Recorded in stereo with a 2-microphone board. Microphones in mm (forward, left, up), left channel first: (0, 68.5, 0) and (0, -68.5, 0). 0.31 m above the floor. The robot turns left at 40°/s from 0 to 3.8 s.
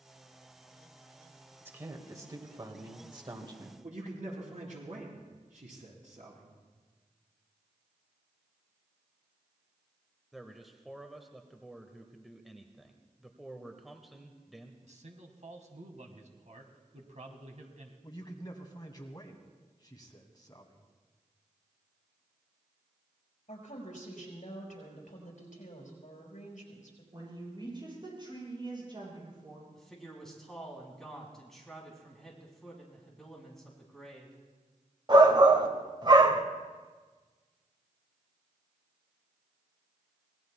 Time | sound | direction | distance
1.6 | a man speaking | 30° right | 1.6 m
3.8 | a man speaking | 65° right (ahead or behind) | 4.5 m
10.3 | a man speaking | centre (ahead or behind) | 1.0 m
14.8 | a man speaking | 60° right (ahead or behind) | 2 m
18.0 | a man speaking | 30° left (ahead or behind) | 2 m
23.5 | a woman speaking | 65° left (ahead or behind) | 5 m
27.1 | a woman speaking | 35° right (ahead or behind) | 8 m
29.8 | a man speaking | 5° left (ahead or behind) | 3 m
35.1 | a shout | 35° right (ahead or behind) | 1.1 m